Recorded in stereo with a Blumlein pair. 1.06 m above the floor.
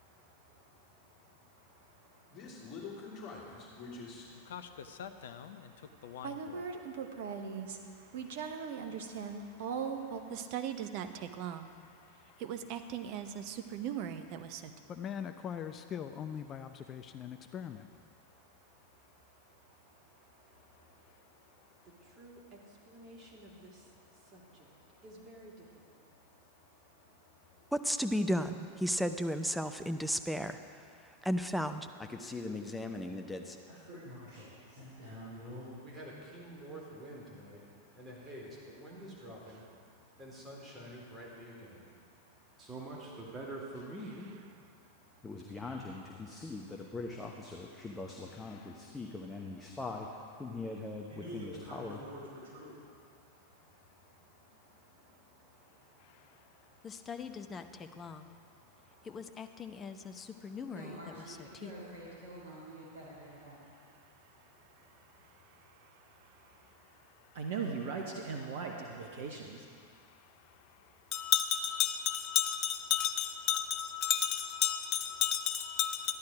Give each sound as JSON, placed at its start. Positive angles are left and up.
{"t": 2.3, "sound": "a man speaking", "azimuth_deg": 35, "distance_m": 3.0}
{"t": 4.3, "sound": "a man speaking", "azimuth_deg": 60, "distance_m": 0.7}
{"t": 6.2, "sound": "a woman speaking", "azimuth_deg": -55, "distance_m": 1.2}
{"t": 10.3, "sound": "a woman speaking", "azimuth_deg": -45, "distance_m": 0.7}
{"t": 14.9, "sound": "a man speaking", "azimuth_deg": 30, "distance_m": 0.5}
{"t": 21.9, "sound": "a woman speaking", "azimuth_deg": -30, "distance_m": 2.5}
{"t": 27.7, "sound": "a woman speaking", "azimuth_deg": -5, "distance_m": 0.5}
{"t": 32.0, "sound": "a man speaking", "azimuth_deg": 10, "distance_m": 1.1}
{"t": 33.7, "sound": "a man speaking", "azimuth_deg": -40, "distance_m": 4.0}
{"t": 35.8, "sound": "a man speaking", "azimuth_deg": -20, "distance_m": 4.0}
{"t": 42.6, "sound": "a man speaking", "azimuth_deg": -20, "distance_m": 1.8}
{"t": 45.2, "sound": "a man speaking", "azimuth_deg": 10, "distance_m": 1.0}
{"t": 51.1, "sound": "a man speaking", "azimuth_deg": -55, "distance_m": 5.0}
{"t": 56.8, "sound": "a woman speaking", "azimuth_deg": 20, "distance_m": 0.8}
{"t": 60.7, "sound": "a woman speaking", "azimuth_deg": -50, "distance_m": 3.5}
{"t": 67.3, "sound": "a man speaking", "azimuth_deg": -55, "distance_m": 1.0}
{"t": 71.1, "sound": "a bell", "azimuth_deg": 35, "distance_m": 0.5}